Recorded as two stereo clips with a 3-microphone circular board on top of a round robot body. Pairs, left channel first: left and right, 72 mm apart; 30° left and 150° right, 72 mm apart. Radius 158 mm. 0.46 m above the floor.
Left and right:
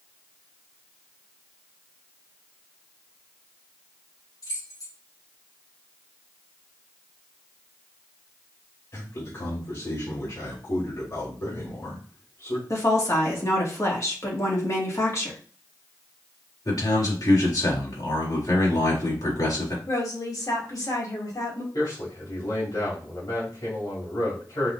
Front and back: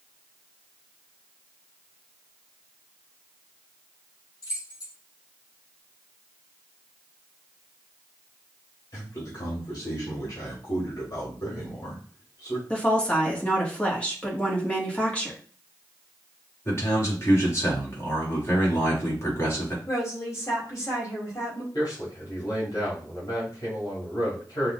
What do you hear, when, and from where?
4.4 s keys jangling: 65° left, 3 m
8.9 s a man speaking: 60° left, 2.5 m
12.7 s a woman speaking: 100° left, 1.7 m
16.6 s a man speaking: 80° left, 2.5 m
19.9 s a woman speaking: 70° left, 2.5 m
21.7 s a man speaking: 65° left, 2.5 m